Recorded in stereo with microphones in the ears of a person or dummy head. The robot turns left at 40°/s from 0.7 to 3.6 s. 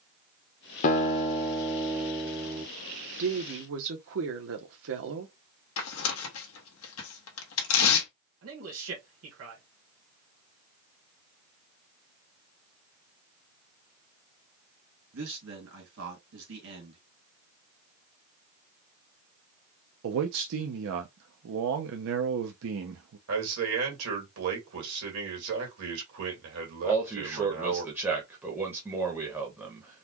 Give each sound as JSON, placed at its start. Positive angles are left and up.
{"t": 0.8, "sound": "a guitar", "azimuth_deg": 45, "distance_m": 0.7}
{"t": 3.2, "sound": "a woman speaking", "side_deg": -65, "distance_m": 0.9}
{"t": 5.8, "sound": "tearing paper", "side_deg": 80, "distance_m": 1.2}
{"t": 8.4, "sound": "a man speaking", "side_deg": -80, "distance_m": 1.5}
{"t": 15.1, "sound": "a man speaking", "side_deg": -85, "distance_m": 2.0}
{"t": 20.0, "sound": "a man speaking", "side_deg": -70, "distance_m": 0.5}
{"t": 23.3, "sound": "a man speaking", "side_deg": -80, "distance_m": 2.0}
{"t": 26.8, "sound": "a man speaking", "side_deg": -5, "distance_m": 1.0}